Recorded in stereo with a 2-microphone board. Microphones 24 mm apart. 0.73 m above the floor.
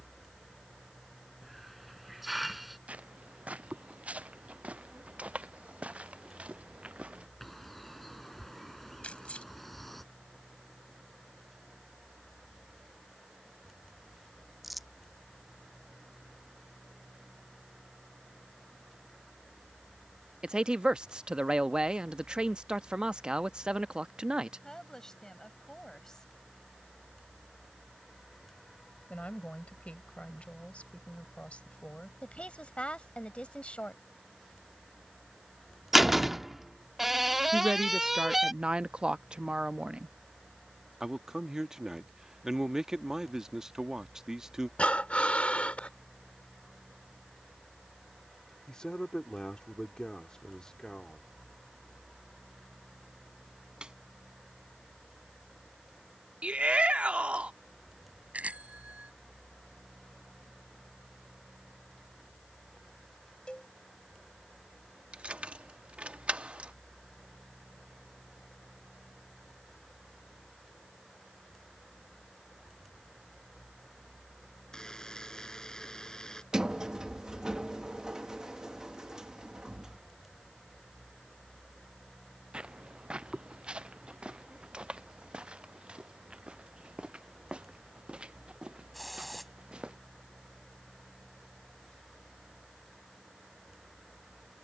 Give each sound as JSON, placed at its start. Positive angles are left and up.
{"t": 1.4, "sound": "a hiss", "side_deg": -5}
{"t": 2.9, "sound": "footsteps", "side_deg": -85}
{"t": 7.4, "sound": "a bird", "side_deg": 0}
{"t": 9.0, "sound": "keys jangling", "side_deg": 65}
{"t": 14.6, "sound": "crumpling", "side_deg": -5}
{"t": 20.4, "sound": "a man speaking", "side_deg": -40}
{"t": 24.6, "sound": "a woman speaking", "side_deg": 20}
{"t": 29.1, "sound": "a woman speaking", "side_deg": 65}
{"t": 32.2, "sound": "a woman speaking", "side_deg": 60}
{"t": 35.9, "sound": "a door slam", "side_deg": -5}
{"t": 37.5, "sound": "a woman speaking", "side_deg": -40}
{"t": 41.0, "sound": "a man speaking", "side_deg": -20}
{"t": 44.8, "sound": "breathing", "side_deg": 65}
{"t": 48.7, "sound": "a man speaking", "side_deg": 35}
{"t": 53.8, "sound": "a snare drum", "side_deg": -45}
{"t": 56.4, "sound": "a shout", "side_deg": -65}
{"t": 58.3, "sound": "a bicycle bell", "side_deg": -85}
{"t": 63.5, "sound": "a cowbell", "side_deg": 45}
{"t": 65.1, "sound": "keys jangling", "side_deg": -60}
{"t": 74.7, "sound": "a buzzer", "side_deg": 25}
{"t": 76.5, "sound": "a sliding door", "side_deg": -25}
{"t": 82.5, "sound": "footsteps", "side_deg": -50}
{"t": 88.9, "sound": "a hiss", "side_deg": 0}